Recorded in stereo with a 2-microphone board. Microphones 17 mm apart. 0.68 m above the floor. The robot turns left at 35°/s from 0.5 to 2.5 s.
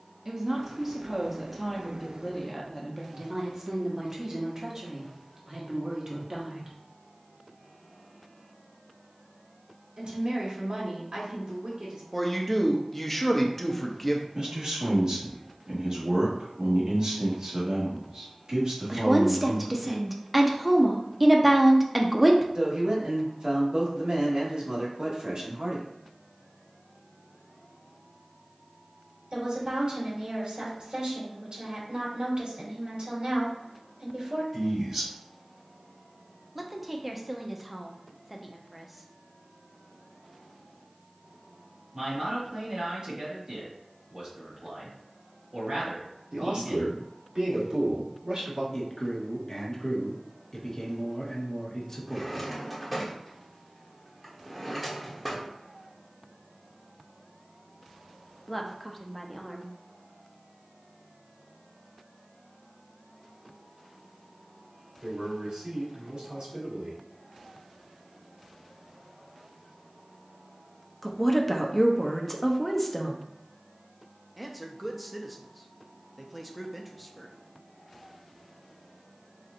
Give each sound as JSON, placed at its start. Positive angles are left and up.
{"t": 0.2, "sound": "a woman speaking", "azimuth_deg": -140, "distance_m": 0.8}
{"t": 3.1, "sound": "a woman speaking", "side_deg": -30, "distance_m": 1.2}
{"t": 10.0, "sound": "a woman speaking", "side_deg": -65, "distance_m": 1.8}
{"t": 12.1, "sound": "a man speaking", "side_deg": 15, "distance_m": 0.6}
{"t": 14.3, "sound": "a man speaking", "side_deg": -45, "distance_m": 1.5}
{"t": 18.9, "sound": "a woman speaking", "side_deg": -10, "distance_m": 0.7}
{"t": 22.6, "sound": "a man speaking", "side_deg": -60, "distance_m": 1.3}
{"t": 29.3, "sound": "a woman speaking", "side_deg": -65, "distance_m": 2.5}
{"t": 34.5, "sound": "a man speaking", "side_deg": -30, "distance_m": 1.2}
{"t": 36.5, "sound": "a woman speaking", "side_deg": -10, "distance_m": 0.6}
{"t": 41.9, "sound": "a man speaking", "side_deg": -55, "distance_m": 1.8}
{"t": 46.3, "sound": "a man speaking", "side_deg": -60, "distance_m": 2.0}
{"t": 48.7, "sound": "a man speaking", "side_deg": 25, "distance_m": 1.0}
{"t": 52.1, "sound": "a drawer", "side_deg": -5, "distance_m": 1.0}
{"t": 58.5, "sound": "a woman speaking", "side_deg": 10, "distance_m": 0.5}
{"t": 65.0, "sound": "a man speaking", "side_deg": -70, "distance_m": 2.5}
{"t": 71.0, "sound": "a woman speaking", "side_deg": 15, "distance_m": 0.6}
{"t": 74.4, "sound": "a man speaking", "side_deg": 0, "distance_m": 0.6}